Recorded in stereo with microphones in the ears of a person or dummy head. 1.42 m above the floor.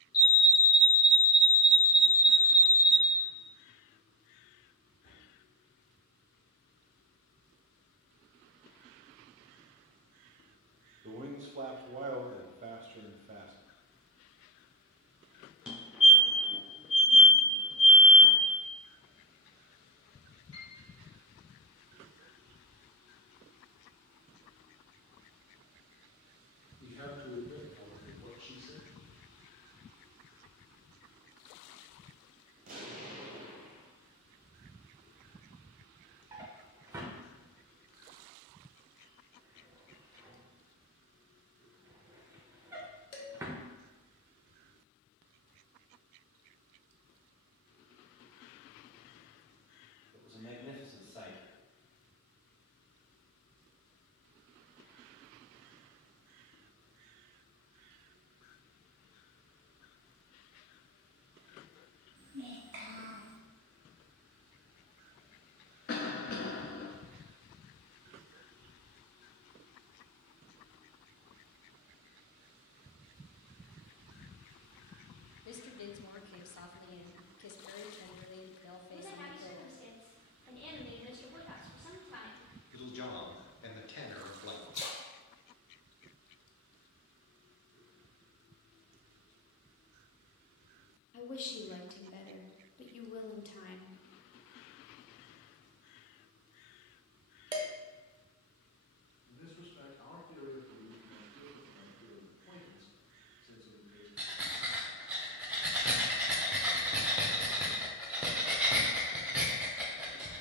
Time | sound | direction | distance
0.1 | a fire alarm | 15° left (ahead or behind) | 1.0 m
5.0 | a cupboard door | 20° left (ahead or behind) | 1.1 m
11.0 | a man speaking | 40° right (ahead or behind) | 0.6 m
15.7 | a fire alarm | 5° right (ahead or behind) | 0.6 m
20.5 | a piano | 70° left (ahead or behind) | 1.4 m
26.8 | a man speaking | 15° left (ahead or behind) | 2 m
32.6 | an explosion | 40° right (ahead or behind) | 0.6 m
36.3 | a drawer | 15° right (ahead or behind) | 0.6 m
43.1 | dishes clattering | 55° left (ahead or behind) | 0.9 m
50.1 | a man speaking | 30° left (ahead or behind) | 2 m
62.2 | a child speaking | 35° right (ahead or behind) | 0.8 m
65.9 | a cough | 45° left (ahead or behind) | 0.5 m
75.5 | a woman speaking | 70° left (ahead or behind) | 0.6 m
78.9 | a woman speaking | 10° left (ahead or behind) | 0.9 m
82.7 | a man speaking | 70° left (ahead or behind) | 1.0 m
84.7 | a splash | 40° left (ahead or behind) | 1.7 m
91.1 | a woman speaking | 45° left (ahead or behind) | 0.7 m
97.5 | dishes clattering | 20° right (ahead or behind) | 0.5 m
99.3 | a man speaking | 30° left (ahead or behind) | 1.3 m
104.2 | breathing | 5° right (ahead or behind) | 0.6 m